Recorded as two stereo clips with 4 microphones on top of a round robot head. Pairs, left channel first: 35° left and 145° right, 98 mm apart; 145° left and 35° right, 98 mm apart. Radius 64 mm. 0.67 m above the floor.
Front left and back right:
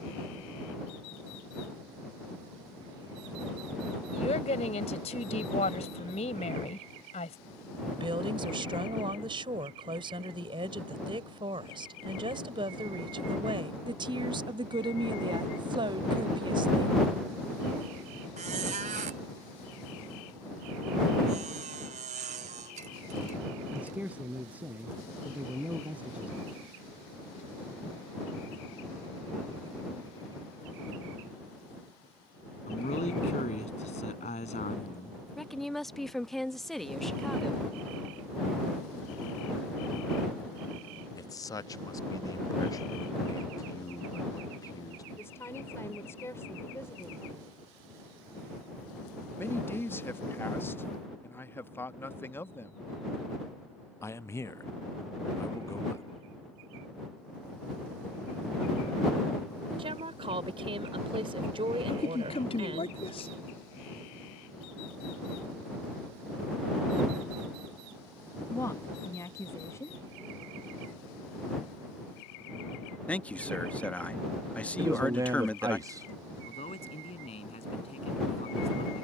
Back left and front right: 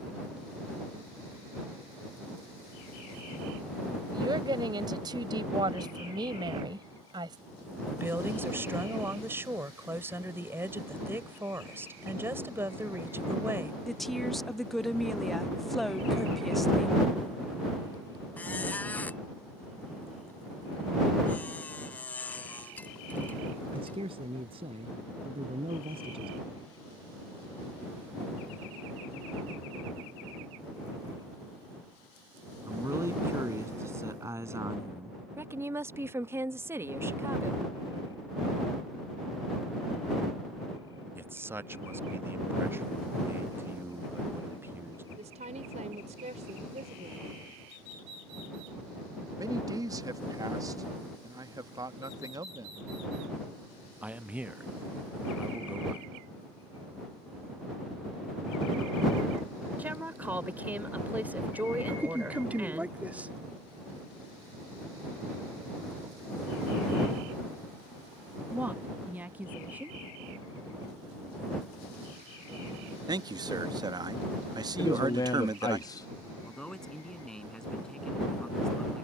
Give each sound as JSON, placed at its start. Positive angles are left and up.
{"t": 4.1, "sound": "a woman speaking", "azimuth_deg": 15}
{"t": 7.9, "sound": "a woman speaking", "azimuth_deg": -105}
{"t": 13.9, "sound": "a woman speaking", "azimuth_deg": -130}
{"t": 18.4, "sound": "a squeak", "azimuth_deg": -145}
{"t": 23.7, "sound": "a man speaking", "azimuth_deg": -70}
{"t": 32.7, "sound": "a man speaking", "azimuth_deg": 30}
{"t": 35.4, "sound": "a woman speaking", "azimuth_deg": -50}
{"t": 41.1, "sound": "a man speaking", "azimuth_deg": 15}
{"t": 45.2, "sound": "a woman speaking", "azimuth_deg": -30}
{"t": 49.4, "sound": "a man speaking", "azimuth_deg": -15}
{"t": 54.0, "sound": "a man speaking", "azimuth_deg": 25}
{"t": 59.8, "sound": "a woman speaking", "azimuth_deg": -110}
{"t": 61.9, "sound": "a man speaking", "azimuth_deg": 40}
{"t": 68.5, "sound": "a woman speaking", "azimuth_deg": 20}
{"t": 73.1, "sound": "a man speaking", "azimuth_deg": -35}
{"t": 74.8, "sound": "a man speaking", "azimuth_deg": 175}
{"t": 76.5, "sound": "a man speaking", "azimuth_deg": 60}